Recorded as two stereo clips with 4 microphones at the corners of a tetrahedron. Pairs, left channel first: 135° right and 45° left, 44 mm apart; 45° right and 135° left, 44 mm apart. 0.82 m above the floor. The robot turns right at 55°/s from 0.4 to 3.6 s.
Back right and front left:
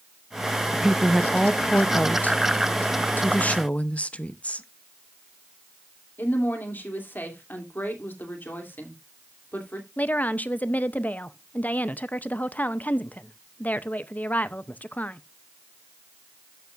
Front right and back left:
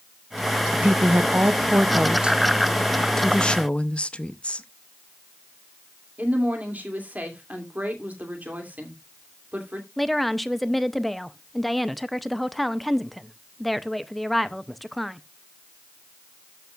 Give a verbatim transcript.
People had all poured out to the show in the streets. In the morning she was safe, and great was the rejoicing. But for Later on, she was admitted to bail, and Diana took her to the hotel in Kensington, there to wait for the arrival of Mister Klein.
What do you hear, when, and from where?
0.7 s a woman speaking: 110° left, 0.7 m; by 4.7 s 90° right, 0.7 m
6.2 s a woman speaking: 175° right, 2.5 m
10.0 s a woman speaking: 130° right, 0.5 m